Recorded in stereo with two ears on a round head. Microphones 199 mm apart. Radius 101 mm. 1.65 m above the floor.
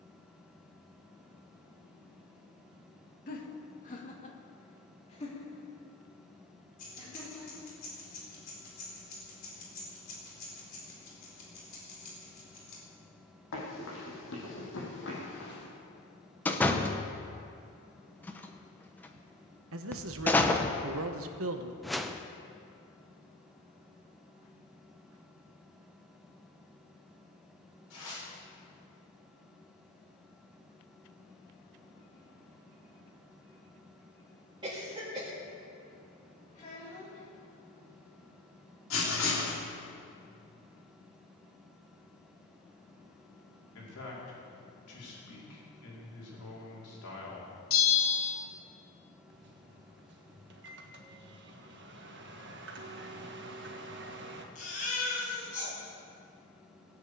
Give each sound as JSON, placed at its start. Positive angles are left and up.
{"t": 3.3, "sound": "laughter", "side_deg": 40, "distance_m": 1.8}
{"t": 6.8, "sound": "keys jangling", "side_deg": 40, "distance_m": 4.0}
{"t": 13.5, "sound": "running footsteps", "side_deg": 65, "distance_m": 4.5}
{"t": 16.4, "sound": "a door slam", "side_deg": 10, "distance_m": 0.8}
{"t": 19.7, "sound": "a man speaking", "side_deg": -65, "distance_m": 1.1}
{"t": 21.8, "sound": "a whoosh", "side_deg": 0, "distance_m": 0.6}
{"t": 27.9, "sound": "tearing paper", "side_deg": 85, "distance_m": 5.5}
{"t": 34.6, "sound": "a cough", "side_deg": -20, "distance_m": 2.5}
{"t": 36.5, "sound": "a child speaking", "side_deg": 30, "distance_m": 2.0}
{"t": 38.9, "sound": "writing", "side_deg": 60, "distance_m": 3.0}
{"t": 43.7, "sound": "a man speaking", "side_deg": 80, "distance_m": 5.0}
{"t": 47.7, "sound": "a bell", "side_deg": 70, "distance_m": 3.5}
{"t": 49.3, "sound": "a microwave", "side_deg": -50, "distance_m": 1.5}
{"t": 54.5, "sound": "a baby crying", "side_deg": 35, "distance_m": 5.0}